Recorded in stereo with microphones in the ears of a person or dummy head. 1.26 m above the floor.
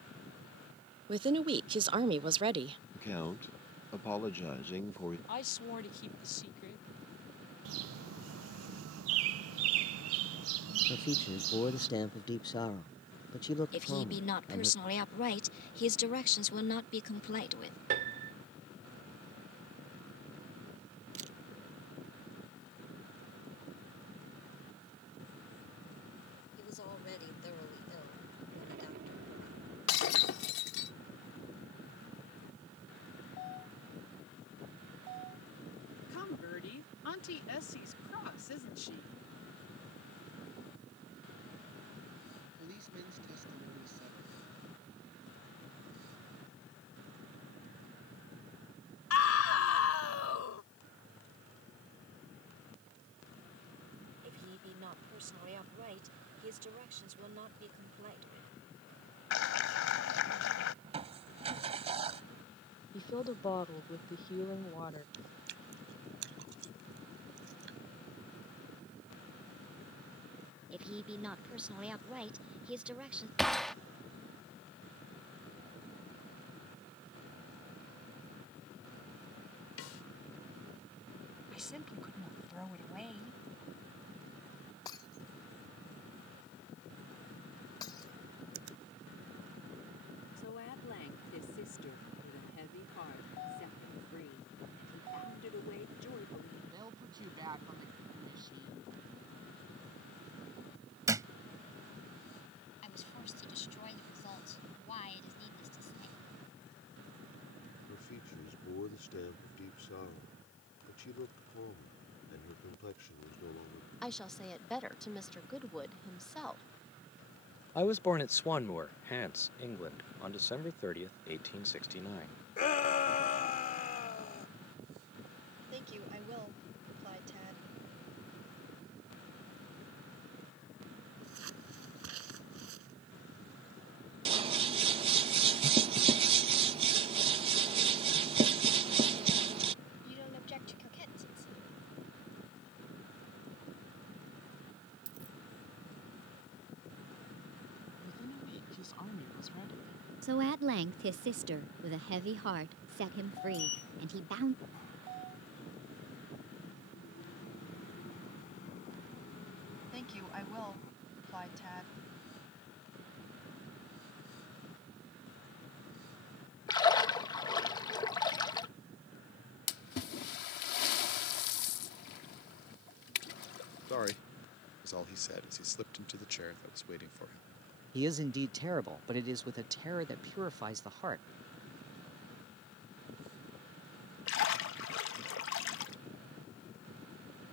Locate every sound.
1.1 s a woman speaking: 30° right (ahead or behind)
2.9 s a man speaking: 10° left (ahead or behind)
5.3 s a woman speaking: 50° left (ahead or behind)
7.7 s a bird: 80° right
10.9 s a man speaking: 20° left (ahead or behind)
13.7 s a woman speaking: 45° left (ahead or behind)
17.9 s a piano: 35° right (ahead or behind)
21.1 s a camera shutter: 45° right (ahead or behind)
26.6 s a woman speaking: 60° left (ahead or behind)
28.5 s an explosion: 50° right (ahead or behind)
29.9 s breaking glass: 60° left (ahead or behind)
36.1 s a woman speaking: 80° left
42.5 s a man speaking: 50° right (ahead or behind)
49.1 s a scream: 80° left
54.2 s a woman speaking: 45° right (ahead or behind)
59.3 s a clap: 75° left (ahead or behind)
60.8 s crushing: 30° right (ahead or behind)
62.9 s a woman speaking: 25° left (ahead or behind)
65.1 s chewing: 65° right (ahead or behind)
70.7 s a woman speaking: 5° right (ahead or behind)
73.4 s a gunshot: centre (ahead or behind)
79.8 s a snare drum: 85° left
81.5 s a woman speaking: 5° right (ahead or behind)
84.8 s breaking glass: 25° left (ahead or behind)
88.5 s a finger snap: 75° right (ahead or behind)
90.4 s a woman speaking: 65° left (ahead or behind)
96.7 s a woman speaking: 20° right (ahead or behind)
101.1 s a thud: 15° right (ahead or behind)
102.8 s a woman speaking: 35° left (ahead or behind)
107.9 s a man speaking: 65° left (ahead or behind)
114.0 s a woman speaking: 5° left (ahead or behind)
117.8 s a man speaking: 15° left (ahead or behind)
122.6 s a shout: 45° left (ahead or behind)
125.7 s a woman speaking: 40° right (ahead or behind)
131.2 s scissors: 85° right
134.2 s scissors: 30° right (ahead or behind)
140.0 s a woman speaking: 45° left (ahead or behind)
145.1 s a dropped coin: 50° right (ahead or behind)
148.0 s a woman speaking: 25° left (ahead or behind)
150.2 s a woman speaking: 60° right (ahead or behind)
153.5 s a sliding door: 40° left (ahead or behind)
159.9 s a woman speaking: centre (ahead or behind)
166.7 s a splash: 25° left (ahead or behind)
169.7 s a splash: 55° left (ahead or behind)
173.9 s a man speaking: 55° left (ahead or behind)
177.9 s a man speaking: 20° right (ahead or behind)
184.3 s a splash: 65° left (ahead or behind)